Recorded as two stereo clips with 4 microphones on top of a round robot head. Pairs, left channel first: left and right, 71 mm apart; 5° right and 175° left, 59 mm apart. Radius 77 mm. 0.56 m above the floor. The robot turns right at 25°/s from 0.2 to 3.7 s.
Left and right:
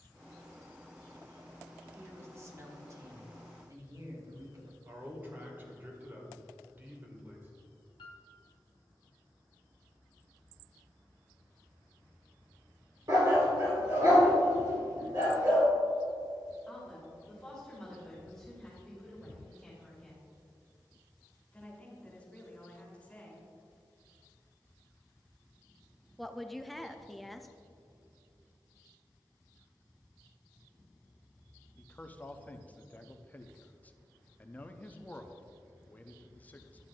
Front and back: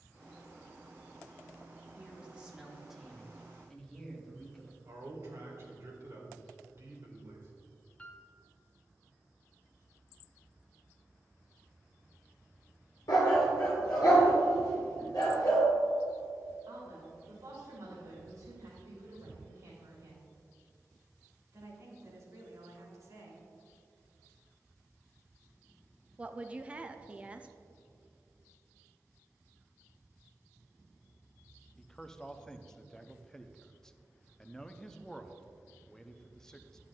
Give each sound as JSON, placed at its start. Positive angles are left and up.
{"t": 2.0, "sound": "a man speaking", "azimuth_deg": -130, "distance_m": 1.7}
{"t": 4.8, "sound": "a man speaking", "azimuth_deg": -150, "distance_m": 2.0}
{"t": 8.0, "sound": "a piano", "azimuth_deg": 60, "distance_m": 0.7}
{"t": 13.1, "sound": "a dog barking", "azimuth_deg": -40, "distance_m": 2.5}
{"t": 16.7, "sound": "a woman speaking", "azimuth_deg": 170, "distance_m": 3.0}
{"t": 21.5, "sound": "a woman speaking", "azimuth_deg": 160, "distance_m": 3.0}
{"t": 26.2, "sound": "a woman speaking", "azimuth_deg": 180, "distance_m": 0.6}
{"t": 31.8, "sound": "a man speaking", "azimuth_deg": 60, "distance_m": 0.6}